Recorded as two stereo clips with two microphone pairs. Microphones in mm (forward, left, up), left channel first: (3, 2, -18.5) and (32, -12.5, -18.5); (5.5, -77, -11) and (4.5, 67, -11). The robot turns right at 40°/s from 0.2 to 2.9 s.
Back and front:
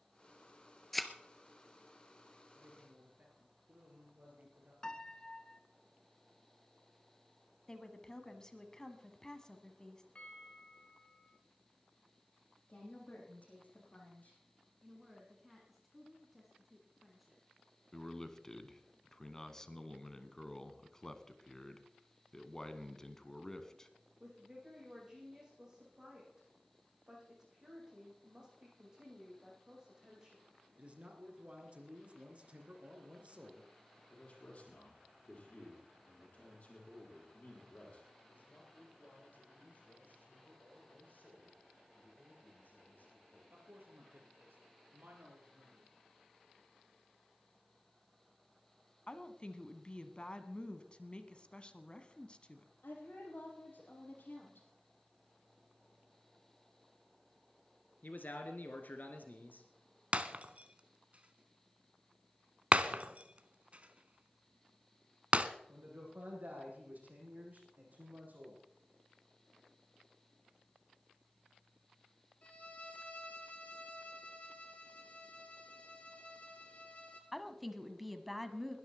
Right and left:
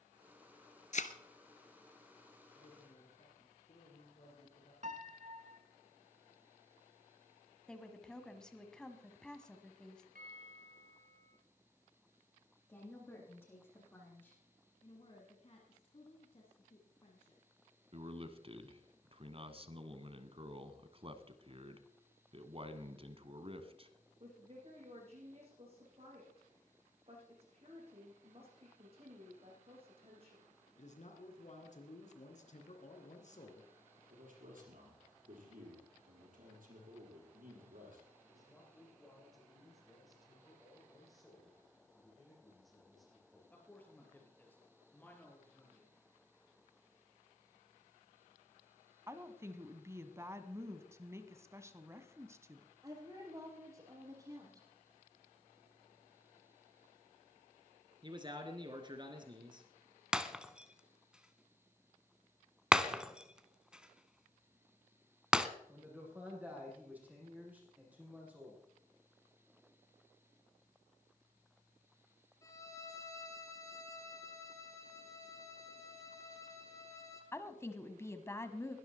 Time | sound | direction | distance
0.9 | a thud | 120° right | 1.0 m
2.5 | a man speaking | 70° right | 3.5 m
4.8 | a piano | 90° left | 0.9 m
7.7 | a woman speaking | 165° right | 1.5 m
10.2 | a bell | 100° left | 3.5 m
12.7 | a woman speaking | 165° right | 10 m
14.8 | a woman speaking | 115° right | 2 m
17.9 | a man speaking | 90° left | 1.2 m
24.2 | a woman speaking | 45° left | 9.5 m
30.8 | a man speaking | 70° right | 3 m
34.1 | a man speaking | 110° left | 7 m
38.2 | a man speaking | straight behind | 8 m
43.5 | a man speaking | 15° right | 5 m
49.1 | a woman speaking | 145° left | 1.1 m
52.8 | a woman speaking | 155° left | 5.5 m
58.0 | a man speaking | 145° left | 2.5 m
60.1 | breaking glass | 10° left | 0.8 m
65.7 | a man speaking | 10° left | 7.5 m
72.4 | a violin | 155° right | 1.9 m
77.3 | a woman speaking | 110° right | 1.1 m